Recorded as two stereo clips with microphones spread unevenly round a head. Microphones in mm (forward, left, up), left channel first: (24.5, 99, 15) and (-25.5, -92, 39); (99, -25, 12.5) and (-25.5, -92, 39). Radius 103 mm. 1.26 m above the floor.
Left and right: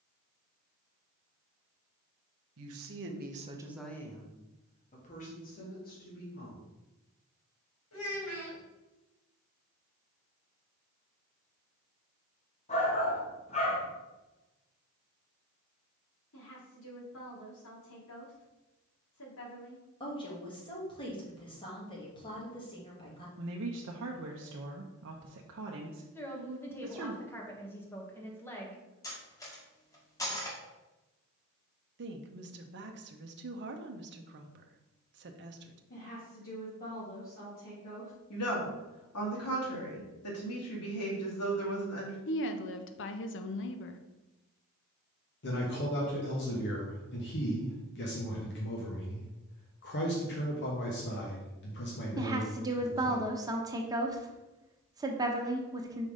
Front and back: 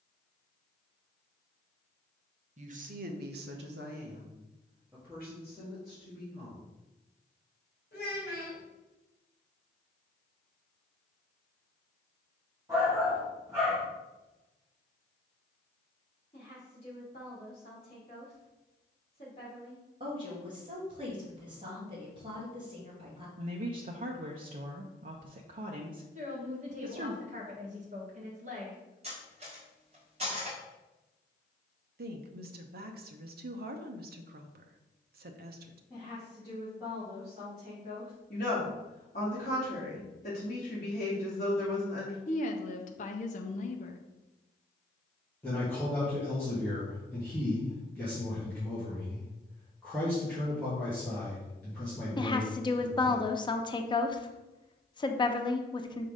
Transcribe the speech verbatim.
You see in me such as I am, a person sentenced to be hung. It has to do with Baldos, I'll take oath, said Beverly. Ojo was so pleased with his song that he applauded the singer by clapping. When they reached the hardware store opposite Cotting's, Cyril moved the table Mister off the carpet as he spoke, and its leg. Think Mister Baxter is too hard on Mister Cropper, said Esther. It has to do with Baldos, I'll take oath. You know, on the contrary, that Dmitri behaved as though there was an under... He had lived by his own labor. Then I called out to Elzevir, and he, guessing what had come over me, cries to turn upon my side and press my belly. It has to do with Baldos, I'll take oath, said Beverly with con-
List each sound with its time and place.
2.6 s a woman speaking: 115° right, 1.2 m; by 6.6 s 120° left, 3.5 m
7.9 s a child speaking: 70° left, 2.5 m
12.7 s a shout: 130° left, 2 m
16.3 s a woman speaking: 90° left, 3 m
20.0 s a woman speaking: 140° left, 2 m
23.4 s a woman speaking: 130° right, 0.6 m
26.1 s a woman speaking: 155° left, 1.5 m
29.0 s cutlery clinking: 150° left, 1.5 m
32.0 s a woman speaking: 140° right, 0.8 m
35.9 s a woman speaking: 120° left, 2.5 m
38.3 s a woman speaking: 80° left, 1.9 m
42.3 s a woman speaking: 60° left, 0.7 m
45.4 s a man speaking: 115° left, 1.2 m
52.2 s a woman speaking: 30° right, 0.9 m